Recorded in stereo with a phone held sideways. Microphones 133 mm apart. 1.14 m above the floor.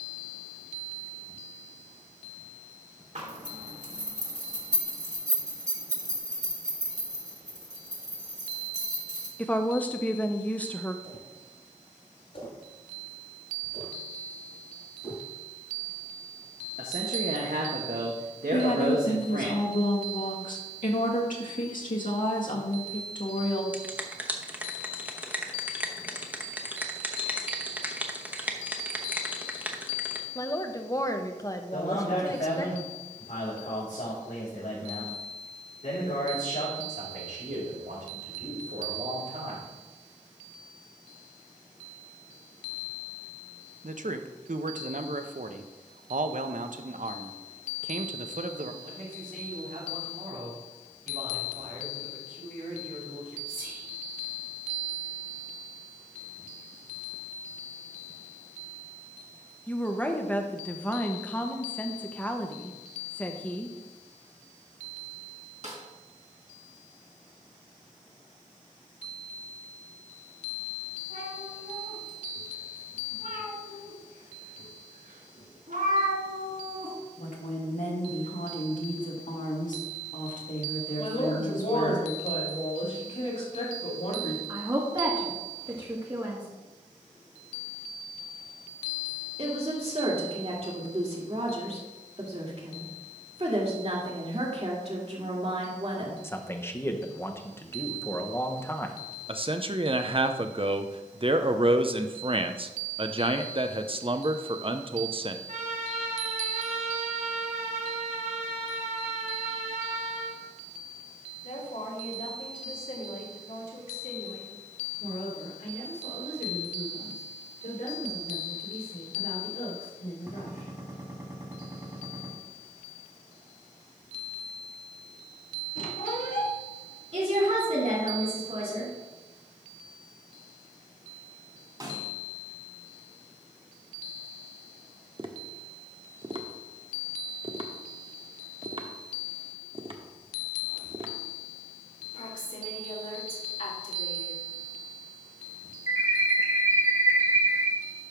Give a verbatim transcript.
If I was to be of any use to her, a century and a half ago, there arose in France oblong walks in order to feast his eyes on the pictorial. My Lord de Warren, replied Wallace. The Lombard family, Pilot called softly as they led down. Then the guards shouted something she had been wanting to do for a long time. The troop, who were to the number of forty, all well mounted and armed, came to the foot of the... What makes you say you will have one tomorrow? Yvonne inquired with a peculiar and irritable cue. See. You were right about the divine commonsensicality, said he. It was absurd to connect her with Lucy Rogers, observed Kevin, for there's nothing in her character to remind one of something she had been wanting to do for a long time. A century and a half ago, there arose in France a giant that had slumbered for untold centuries. Therefore, he had nothing to dissimulate nor to extenuate. Moreover, I never saw a lizard in the blue gums, though dozens of them were to be seen about the oaks and in the brush. Is your husband at home, Missus Poyser? Proximity alert activated.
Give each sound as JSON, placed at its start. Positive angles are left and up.
{"t": 3.1, "sound": "a zipper", "side_deg": -60, "distance_m": 1.8}
{"t": 9.4, "sound": "a woman speaking", "side_deg": 10, "distance_m": 0.5}
{"t": 11.0, "sound": "a whoosh", "side_deg": 45, "distance_m": 3.0}
{"t": 16.8, "sound": "a man speaking", "side_deg": -85, "distance_m": 1.1}
{"t": 18.5, "sound": "a woman speaking", "side_deg": 70, "distance_m": 1.7}
{"t": 23.7, "sound": "a finger snap", "side_deg": -10, "distance_m": 0.9}
{"t": 30.4, "sound": "a woman speaking", "side_deg": 25, "distance_m": 0.8}
{"t": 31.7, "sound": "a man speaking", "side_deg": 65, "distance_m": 3.5}
{"t": 36.9, "sound": "a man speaking", "side_deg": -80, "distance_m": 3.5}
{"t": 43.8, "sound": "a man speaking", "side_deg": -65, "distance_m": 0.7}
{"t": 48.8, "sound": "a man speaking", "side_deg": -70, "distance_m": 2.5}
{"t": 53.5, "sound": "whispering", "side_deg": -80, "distance_m": 4.0}
{"t": 59.7, "sound": "a woman speaking", "side_deg": 10, "distance_m": 1.0}
{"t": 65.6, "sound": "a snare drum", "side_deg": -55, "distance_m": 1.8}
{"t": 71.1, "sound": "a cat meowing", "side_deg": -80, "distance_m": 4.0}
{"t": 77.2, "sound": "a woman speaking", "side_deg": 65, "distance_m": 2.0}
{"t": 81.0, "sound": "a woman speaking", "side_deg": 55, "distance_m": 3.0}
{"t": 84.5, "sound": "a woman speaking", "side_deg": -35, "distance_m": 1.6}
{"t": 89.4, "sound": "a woman speaking", "side_deg": -45, "distance_m": 2.0}
{"t": 96.2, "sound": "a man speaking", "side_deg": 15, "distance_m": 0.9}
{"t": 99.3, "sound": "a man speaking", "side_deg": -40, "distance_m": 0.6}
{"t": 105.5, "sound": "a trumpet", "side_deg": -65, "distance_m": 2.0}
{"t": 111.4, "sound": "a woman speaking", "side_deg": 85, "distance_m": 3.0}
{"t": 115.0, "sound": "a woman speaking", "side_deg": 80, "distance_m": 3.0}
{"t": 120.3, "sound": "a gunshot", "side_deg": -20, "distance_m": 1.9}
{"t": 125.8, "sound": "a squeak", "side_deg": 70, "distance_m": 1.6}
{"t": 127.1, "sound": "a woman speaking", "side_deg": -50, "distance_m": 3.0}
{"t": 131.8, "sound": "a snare drum", "side_deg": -30, "distance_m": 2.0}
{"t": 135.2, "sound": "tapping", "side_deg": -35, "distance_m": 0.8}
{"t": 142.1, "sound": "a woman speaking", "side_deg": 65, "distance_m": 3.0}
{"t": 145.9, "sound": "an alarm", "side_deg": 60, "distance_m": 3.5}